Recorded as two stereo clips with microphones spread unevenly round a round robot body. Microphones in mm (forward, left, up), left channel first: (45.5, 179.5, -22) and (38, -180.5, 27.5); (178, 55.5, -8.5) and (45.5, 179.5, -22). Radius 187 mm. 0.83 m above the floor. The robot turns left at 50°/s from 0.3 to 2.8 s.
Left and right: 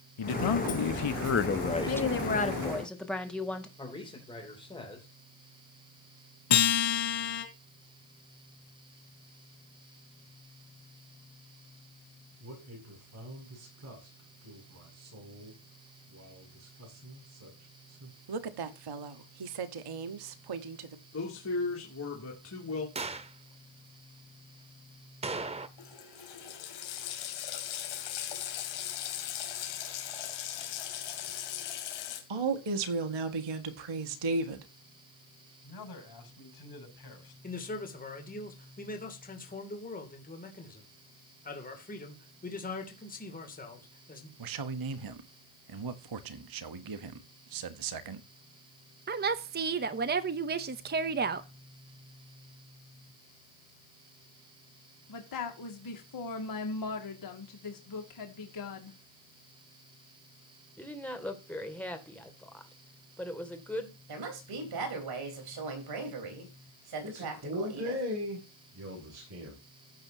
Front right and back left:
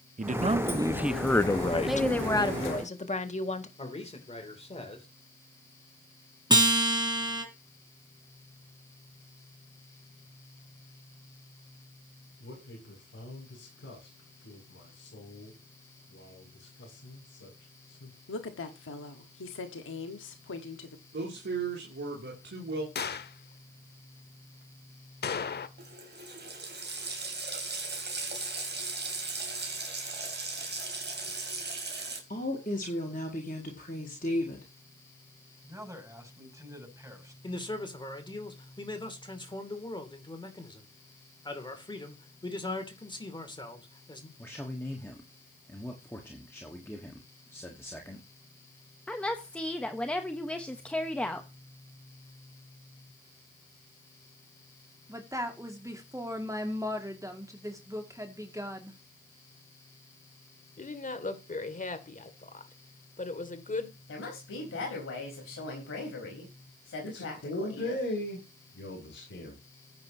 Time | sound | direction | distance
0.2 | a man speaking | 90° left | 0.9 m
1.9 | a woman speaking | 55° left | 1.9 m
3.8 | a man speaking | 15° left | 3 m
6.5 | a guitar | 70° left | 3 m
12.4 | a man speaking | 45° right | 7.5 m
18.3 | a woman speaking | 65° right | 1.5 m
21.1 | a man speaking | 140° left | 2.5 m
22.9 | a gunshot | 20° right | 0.9 m
25.8 | a running tap | 115° left | 3.5 m
32.3 | a woman speaking | 105° right | 1.8 m
35.6 | a man speaking | 60° left | 7 m
37.4 | a man speaking | 25° left | 3 m
44.4 | a man speaking | 130° right | 1.2 m
49.1 | a woman speaking | 130° right | 0.7 m
55.1 | a woman speaking | 65° left | 2.5 m
60.8 | a woman speaking | 5° left | 2.5 m
64.1 | a woman speaking | 65° right | 4.5 m
67.0 | a man speaking | 40° right | 6 m